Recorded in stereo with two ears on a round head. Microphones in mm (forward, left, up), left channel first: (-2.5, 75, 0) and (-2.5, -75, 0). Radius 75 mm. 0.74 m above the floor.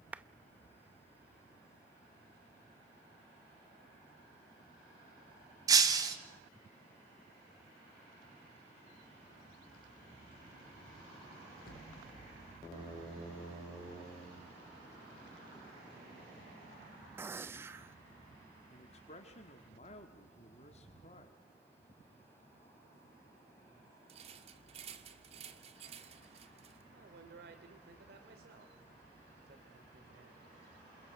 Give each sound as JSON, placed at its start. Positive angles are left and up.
{"t": 0.1, "sound": "a clap", "side_deg": -10, "distance_m": 0.5}
{"t": 5.7, "sound": "breaking glass", "side_deg": -20, "distance_m": 2.0}
{"t": 11.7, "sound": "an explosion", "side_deg": 60, "distance_m": 2.5}
{"t": 17.2, "sound": "a gunshot", "side_deg": -15, "distance_m": 0.6}
{"t": 18.7, "sound": "a man speaking", "side_deg": 40, "distance_m": 1.9}
{"t": 24.1, "sound": "a rattle", "side_deg": -40, "distance_m": 2.0}
{"t": 26.9, "sound": "a man speaking", "side_deg": -60, "distance_m": 2.5}